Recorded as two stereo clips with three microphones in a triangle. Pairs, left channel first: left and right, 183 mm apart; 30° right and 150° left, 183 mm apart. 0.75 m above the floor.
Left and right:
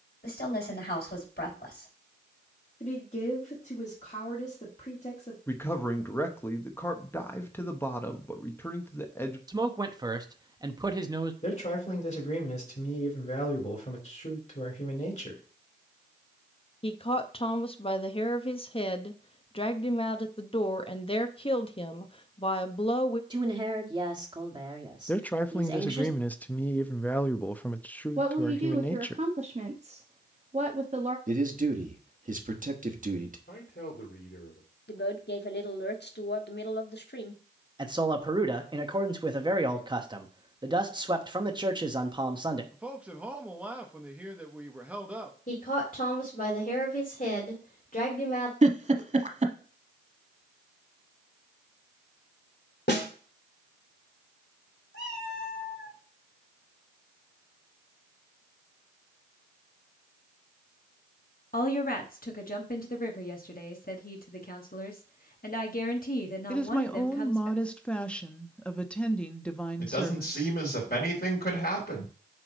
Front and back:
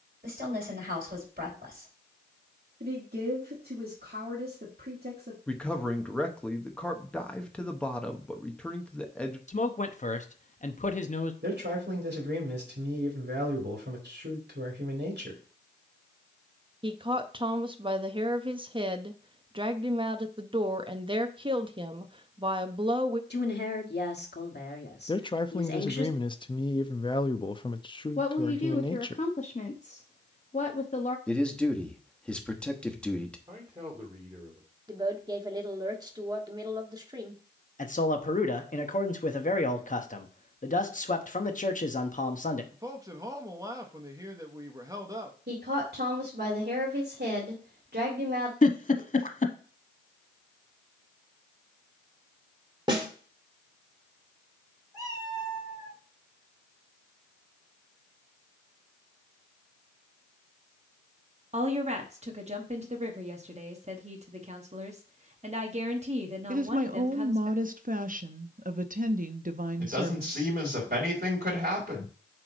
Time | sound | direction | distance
0.2 | a woman speaking | 115° left | 4 m
2.8 | a woman speaking | 135° left | 1.6 m
5.5 | a man speaking | 40° left | 0.8 m
9.5 | a man speaking | 30° right | 0.8 m
11.4 | a man speaking | 140° left | 2.5 m
16.8 | a woman speaking | 115° left | 0.5 m
23.3 | a woman speaking | 25° right | 1.6 m
25.1 | a man speaking | 15° left | 0.5 m
28.2 | a woman speaking | 60° right | 0.7 m
31.3 | a man speaking | 115° right | 1.1 m
33.5 | a man speaking | 90° left | 2.5 m
34.9 | a woman speaking | 85° left | 1.3 m
37.8 | a man speaking | 35° right | 1.0 m
42.7 | a man speaking | 165° right | 1.1 m
45.5 | a woman speaking | 125° left | 1.7 m
48.6 | a giggle | 55° right | 0.8 m
52.9 | a snare drum | 90° left | 2 m
54.9 | a cat meowing | 80° left | 2 m
61.5 | a woman speaking | 110° left | 0.8 m
66.5 | a woman speaking | 170° left | 0.7 m
69.8 | a man speaking | 115° left | 3 m